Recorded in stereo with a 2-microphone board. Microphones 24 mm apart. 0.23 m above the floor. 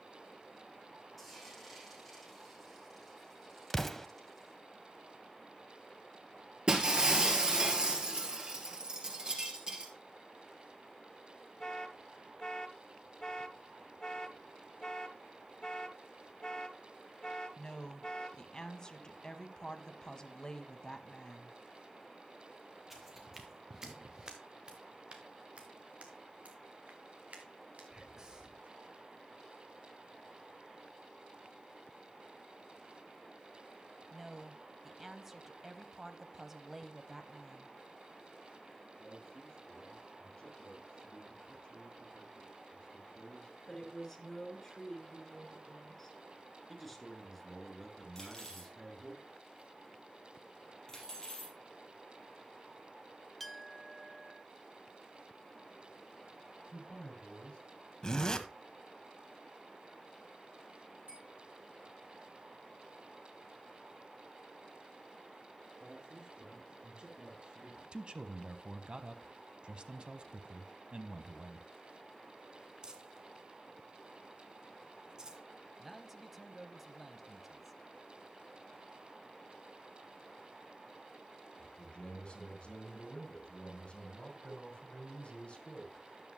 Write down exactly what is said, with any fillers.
No, the answer to every part of the puzzle lay with that man. No, the answer to every part of the puzzle lay with that man. But it was no tree he went against. He just stood in his lower lip and nodded his head. Two children, therefore, got up, dressed themselves quickly, and went away. Land to be turned over to land committees. The Jameson examined the window to realize how pay off an easy escape.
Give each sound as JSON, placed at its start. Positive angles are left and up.
{"t": 1.2, "sound": "frying", "side_deg": 5, "distance_m": 8.5}
{"t": 3.7, "sound": "an explosion", "side_deg": 10, "distance_m": 0.9}
{"t": 6.7, "sound": "breaking glass", "side_deg": -40, "distance_m": 2.5}
{"t": 11.6, "sound": "an alarm", "side_deg": 30, "distance_m": 0.9}
{"t": 17.6, "sound": "a woman speaking", "side_deg": 30, "distance_m": 1.4}
{"t": 22.9, "sound": "footsteps", "side_deg": -5, "distance_m": 2.5}
{"t": 27.9, "sound": "whispering", "side_deg": -25, "distance_m": 4.5}
{"t": 34.1, "sound": "a woman speaking", "side_deg": -15, "distance_m": 0.9}
{"t": 39.0, "sound": "a man speaking", "side_deg": 15, "distance_m": 8.0}
{"t": 43.7, "sound": "a woman speaking", "side_deg": 15, "distance_m": 3.5}
{"t": 46.7, "sound": "a man speaking", "side_deg": 5, "distance_m": 2.5}
{"t": 48.1, "sound": "cutlery clinking", "side_deg": 20, "distance_m": 4.5}
{"t": 53.4, "sound": "a clink", "side_deg": 5, "distance_m": 0.6}
{"t": 56.7, "sound": "a man speaking", "side_deg": 35, "distance_m": 5.0}
{"t": 58.0, "sound": "a zipper", "side_deg": 30, "distance_m": 1.2}
{"t": 61.1, "sound": "a bell", "side_deg": -70, "distance_m": 9.0}
{"t": 65.8, "sound": "a man speaking", "side_deg": -40, "distance_m": 3.0}
{"t": 67.9, "sound": "a man speaking", "side_deg": -45, "distance_m": 1.2}
{"t": 72.8, "sound": "crumpling", "side_deg": -30, "distance_m": 1.5}
{"t": 75.8, "sound": "a man speaking", "side_deg": -5, "distance_m": 1.1}
{"t": 81.6, "sound": "a man speaking", "side_deg": 45, "distance_m": 2.5}